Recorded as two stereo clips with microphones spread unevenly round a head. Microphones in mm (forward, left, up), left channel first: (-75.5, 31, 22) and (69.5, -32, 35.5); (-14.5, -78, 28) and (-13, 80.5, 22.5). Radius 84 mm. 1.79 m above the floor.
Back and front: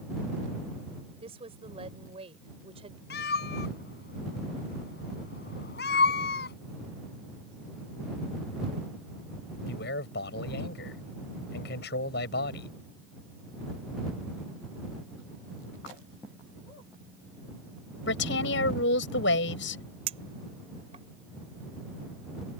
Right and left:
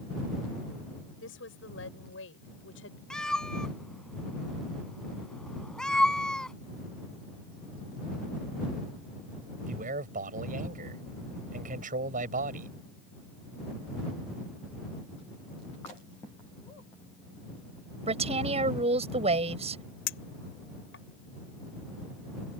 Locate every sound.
1.2 s a woman speaking: 80° right
3.1 s a cat meowing: 175° right
9.7 s a man speaking: 130° left
18.1 s a woman speaking: 140° left
20.1 s a clink: 75° right